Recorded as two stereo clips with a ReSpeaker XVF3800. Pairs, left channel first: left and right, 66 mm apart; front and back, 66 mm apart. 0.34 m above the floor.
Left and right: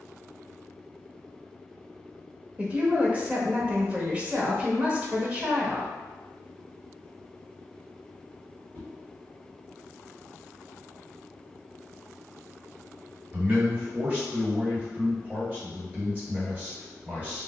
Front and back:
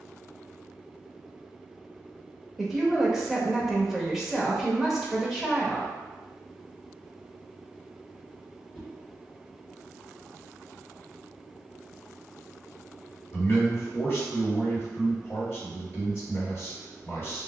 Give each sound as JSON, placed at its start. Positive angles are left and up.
{"t": 2.6, "sound": "a woman speaking", "azimuth_deg": -100, "distance_m": 0.9}
{"t": 8.7, "sound": "a whoosh", "azimuth_deg": -60, "distance_m": 1.9}
{"t": 13.3, "sound": "a man speaking", "azimuth_deg": -35, "distance_m": 1.9}